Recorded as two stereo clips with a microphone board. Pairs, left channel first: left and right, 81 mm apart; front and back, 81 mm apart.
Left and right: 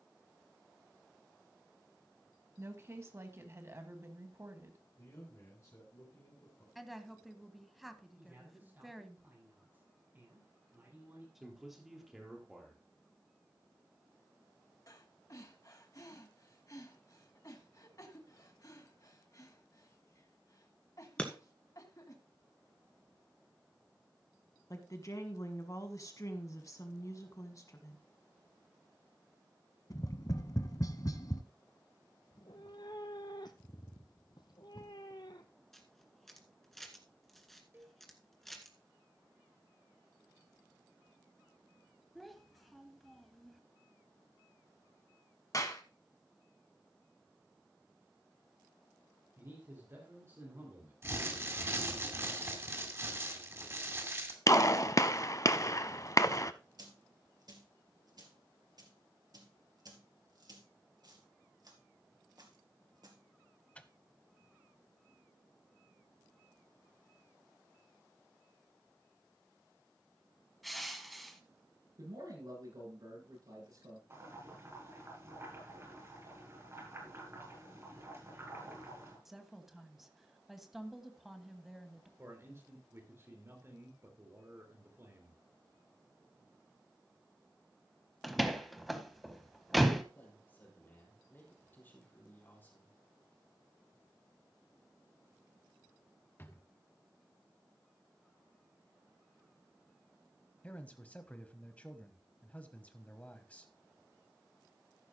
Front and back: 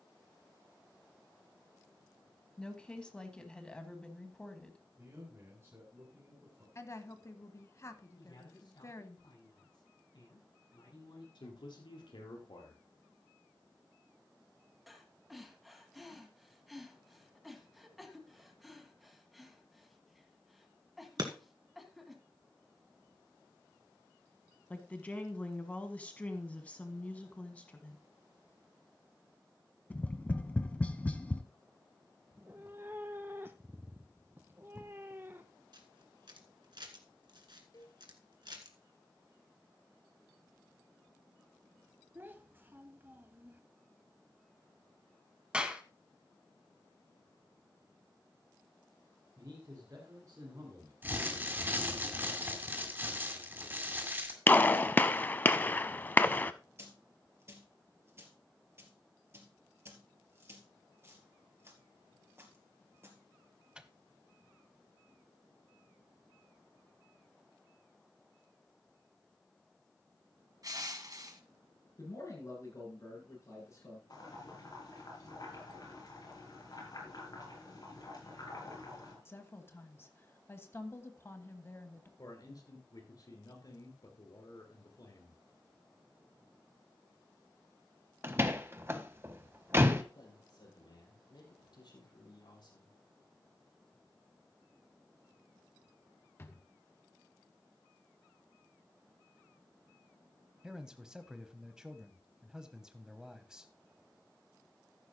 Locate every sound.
2.6 s a woman speaking: 70° right, 1.4 m
5.0 s a man speaking: 130° left, 3 m
6.8 s a woman speaking: straight ahead, 1.2 m
8.2 s a man speaking: 25° right, 8 m
11.3 s a man speaking: 5° right, 4 m
14.9 s breathing: 95° left, 1.7 m
21.2 s breaking glass: 165° left, 1.7 m
24.7 s a woman speaking: 70° left, 1.4 m
29.9 s tapping: 70° left, 0.9 m
32.3 s a cat meowing: 120° left, 0.9 m
35.7 s a camera shutter: 175° left, 1.9 m
37.7 s a cowbell: 30° right, 3.5 m
42.1 s a child speaking: 175° left, 0.8 m
45.5 s a clap: 110° left, 1.6 m
49.4 s a man speaking: 140° right, 3 m
51.0 s crumpling: 130° right, 2 m
54.5 s a gunshot: 60° left, 0.6 m
56.8 s a dropped coin: 120° right, 2 m
63.8 s a microwave: 125° left, 0.7 m
70.6 s crushing: straight behind, 1.3 m
72.0 s a man speaking: 50° right, 10 m
74.1 s boiling: 35° right, 7.5 m
79.2 s a woman speaking: 5° right, 1.4 m
82.2 s a man speaking: 35° right, 3.5 m
88.2 s a door slam: straight behind, 1.1 m
90.2 s a man speaking: 25° left, 5.5 m
96.4 s a drawer: 45° left, 1.0 m
100.6 s a man speaking: 120° left, 1.0 m